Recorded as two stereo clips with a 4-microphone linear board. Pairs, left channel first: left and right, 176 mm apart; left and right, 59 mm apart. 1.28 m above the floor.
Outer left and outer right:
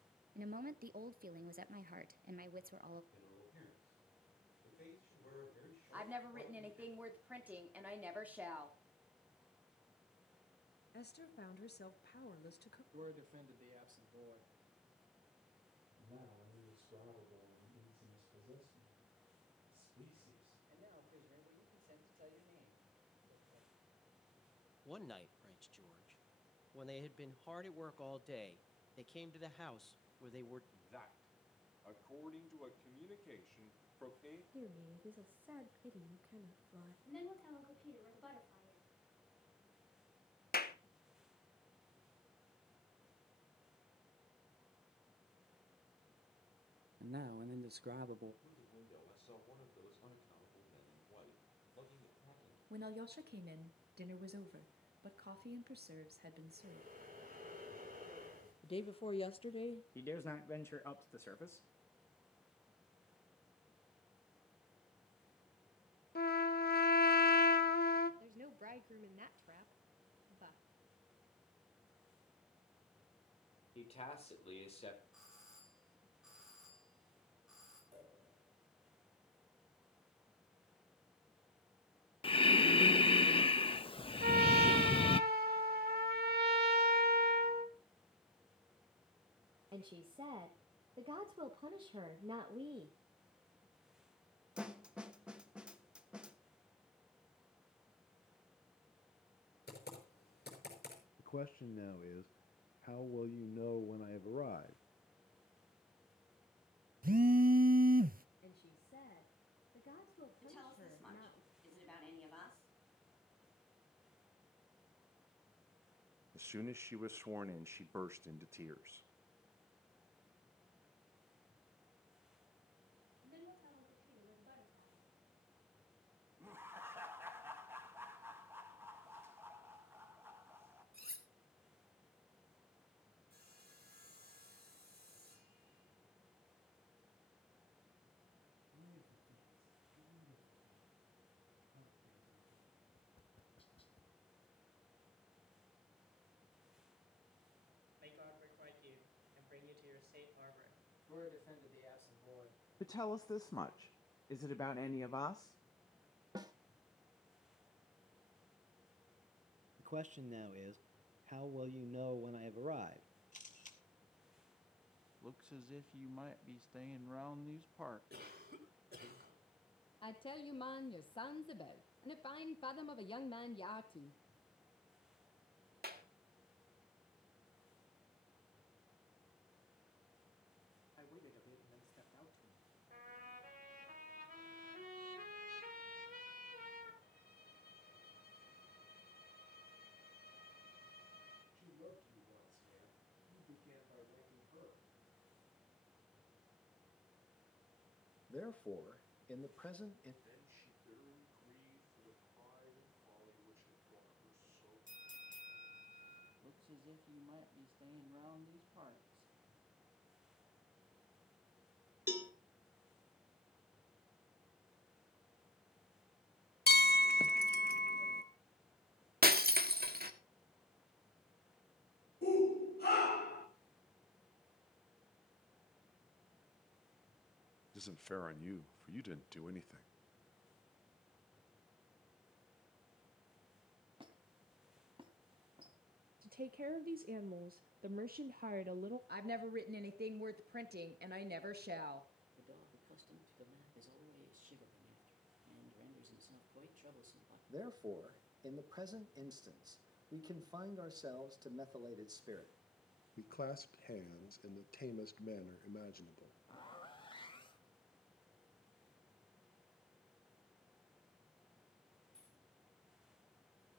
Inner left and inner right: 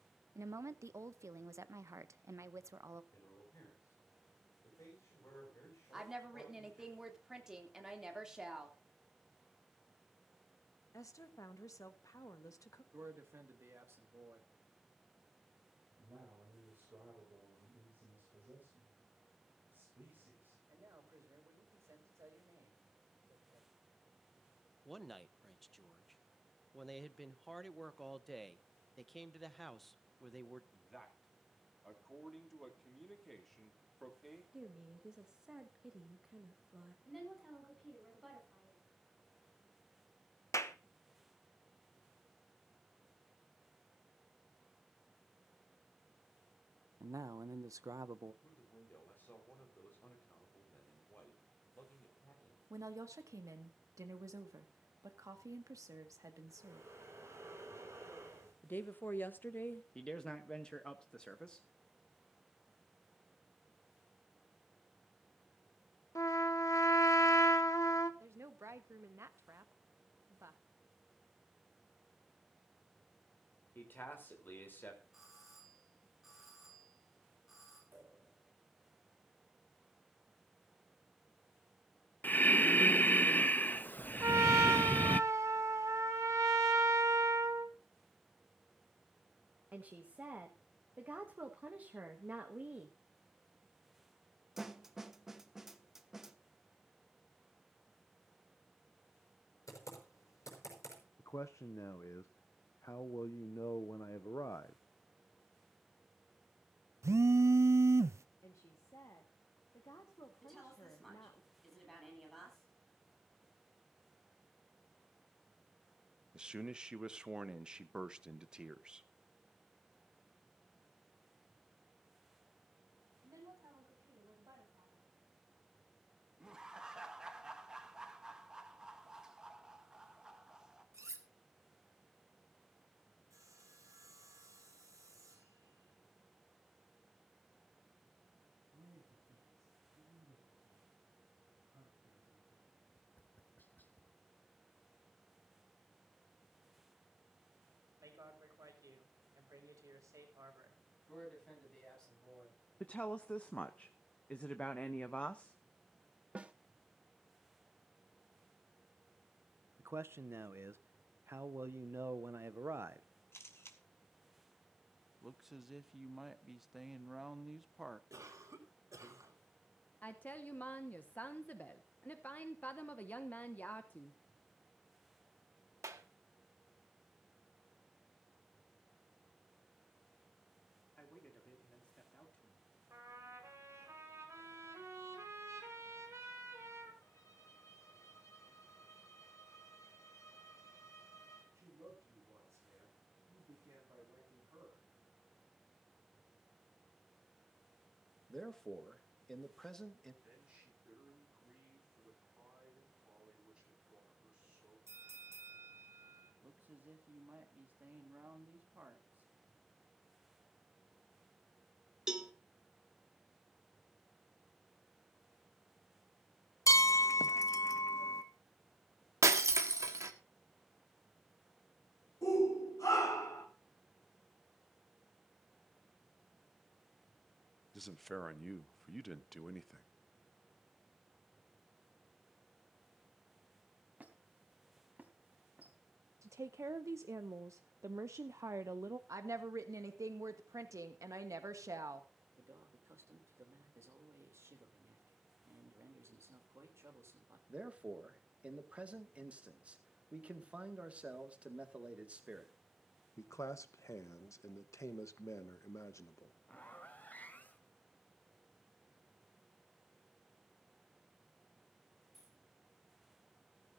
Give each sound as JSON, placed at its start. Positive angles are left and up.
{"t": 0.3, "sound": "a woman speaking", "side_deg": -60, "distance_m": 0.7}
{"t": 3.1, "sound": "a man speaking", "side_deg": 70, "distance_m": 6.5}
{"t": 5.9, "sound": "a woman speaking", "side_deg": -10, "distance_m": 3.0}
{"t": 10.9, "sound": "a woman speaking", "side_deg": 85, "distance_m": 1.4}
{"t": 12.9, "sound": "a man speaking", "side_deg": -50, "distance_m": 2.0}
{"t": 16.0, "sound": "a man speaking", "side_deg": -35, "distance_m": 5.5}
{"t": 20.7, "sound": "a man speaking", "side_deg": -60, "distance_m": 4.0}
{"t": 24.9, "sound": "a man speaking", "side_deg": 0, "distance_m": 0.8}
{"t": 30.7, "sound": "a man speaking", "side_deg": 0, "distance_m": 2.5}
{"t": 34.5, "sound": "a woman speaking", "side_deg": -10, "distance_m": 1.5}
{"t": 37.0, "sound": "a woman speaking", "side_deg": 0, "distance_m": 8.5}
{"t": 40.5, "sound": "a clap", "side_deg": 70, "distance_m": 1.0}
{"t": 47.0, "sound": "a man speaking", "side_deg": -80, "distance_m": 0.7}
{"t": 48.4, "sound": "a man speaking", "side_deg": 35, "distance_m": 5.0}
{"t": 52.7, "sound": "a woman speaking", "side_deg": -80, "distance_m": 1.8}
{"t": 56.5, "sound": "breathing", "side_deg": -55, "distance_m": 6.5}
{"t": 58.6, "sound": "a woman speaking", "side_deg": 35, "distance_m": 1.0}
{"t": 60.0, "sound": "a man speaking", "side_deg": 15, "distance_m": 1.0}
{"t": 66.2, "sound": "a trumpet", "side_deg": 70, "distance_m": 1.1}
{"t": 68.2, "sound": "a woman speaking", "side_deg": -55, "distance_m": 1.2}
{"t": 73.8, "sound": "a man speaking", "side_deg": 40, "distance_m": 3.5}
{"t": 75.1, "sound": "a doorbell", "side_deg": -5, "distance_m": 8.5}
{"t": 77.9, "sound": "a pop", "side_deg": -40, "distance_m": 9.5}
{"t": 82.2, "sound": "breathing", "side_deg": 35, "distance_m": 0.6}
{"t": 84.2, "sound": "a trumpet", "side_deg": -70, "distance_m": 2.0}
{"t": 89.7, "sound": "a woman speaking", "side_deg": -30, "distance_m": 1.5}
{"t": 94.6, "sound": "a snare drum", "side_deg": -5, "distance_m": 1.1}
{"t": 99.7, "sound": "typing on a keyboard", "side_deg": 85, "distance_m": 5.0}
{"t": 101.2, "sound": "a man speaking", "side_deg": 60, "distance_m": 0.5}
{"t": 107.0, "sound": "a phone buzzing", "side_deg": -60, "distance_m": 0.5}
{"t": 108.4, "sound": "a woman speaking", "side_deg": 85, "distance_m": 1.8}
{"t": 110.4, "sound": "a woman speaking", "side_deg": 5, "distance_m": 9.5}
{"t": 116.3, "sound": "a man speaking", "side_deg": -15, "distance_m": 0.9}
{"t": 123.2, "sound": "a woman speaking", "side_deg": -70, "distance_m": 8.5}
{"t": 126.4, "sound": "laughter", "side_deg": -15, "distance_m": 1.6}
{"t": 130.9, "sound": "cutlery clinking", "side_deg": -65, "distance_m": 2.0}
{"t": 133.3, "sound": "sawing", "side_deg": -75, "distance_m": 8.5}
{"t": 138.7, "sound": "a man speaking", "side_deg": -70, "distance_m": 8.0}
{"t": 142.9, "sound": "tapping", "side_deg": 35, "distance_m": 0.8}
{"t": 148.0, "sound": "a man speaking", "side_deg": -80, "distance_m": 5.0}
{"t": 151.1, "sound": "a man speaking", "side_deg": 15, "distance_m": 8.5}
{"t": 152.8, "sound": "a woman speaking", "side_deg": 20, "distance_m": 0.7}
{"t": 156.3, "sound": "a snare drum", "side_deg": -25, "distance_m": 0.9}
{"t": 159.8, "sound": "a man speaking", "side_deg": -50, "distance_m": 0.6}
{"t": 163.3, "sound": "a camera shutter", "side_deg": 50, "distance_m": 1.8}
{"t": 165.2, "sound": "a man speaking", "side_deg": -5, "distance_m": 0.7}
{"t": 168.1, "sound": "a cough", "side_deg": -75, "distance_m": 4.5}
{"t": 170.0, "sound": "a woman speaking", "side_deg": 30, "distance_m": 0.9}
{"t": 175.8, "sound": "a clap", "side_deg": -70, "distance_m": 1.6}
{"t": 181.0, "sound": "a man speaking", "side_deg": 25, "distance_m": 2.5}
{"t": 182.9, "sound": "a trumpet", "side_deg": -60, "distance_m": 4.5}
{"t": 187.0, "sound": "a violin", "side_deg": 70, "distance_m": 3.0}
{"t": 191.5, "sound": "a man speaking", "side_deg": -45, "distance_m": 7.5}
{"t": 198.3, "sound": "a man speaking", "side_deg": 10, "distance_m": 1.8}
{"t": 200.2, "sound": "a man speaking", "side_deg": -15, "distance_m": 9.5}
{"t": 204.9, "sound": "a bell", "side_deg": -55, "distance_m": 2.5}
{"t": 206.4, "sound": "a man speaking", "side_deg": -30, "distance_m": 1.8}
{"t": 212.1, "sound": "a cowbell", "side_deg": -15, "distance_m": 1.6}
{"t": 216.7, "sound": "a bell", "side_deg": 75, "distance_m": 1.0}
{"t": 219.2, "sound": "breaking glass", "side_deg": -70, "distance_m": 1.5}
{"t": 222.2, "sound": "a shout", "side_deg": 85, "distance_m": 5.0}
{"t": 227.7, "sound": "a man speaking", "side_deg": 0, "distance_m": 0.9}
{"t": 234.0, "sound": "a squeak", "side_deg": -30, "distance_m": 2.5}
{"t": 236.2, "sound": "a woman speaking", "side_deg": -65, "distance_m": 0.6}
{"t": 239.1, "sound": "a woman speaking", "side_deg": -75, "distance_m": 1.2}
{"t": 242.4, "sound": "a man speaking", "side_deg": -55, "distance_m": 3.0}
{"t": 247.5, "sound": "a man speaking", "side_deg": -25, "distance_m": 1.9}
{"t": 253.2, "sound": "a man speaking", "side_deg": 65, "distance_m": 1.1}
{"t": 256.5, "sound": "a zipper", "side_deg": 30, "distance_m": 1.2}
{"t": 262.1, "sound": "keys jangling", "side_deg": 5, "distance_m": 8.5}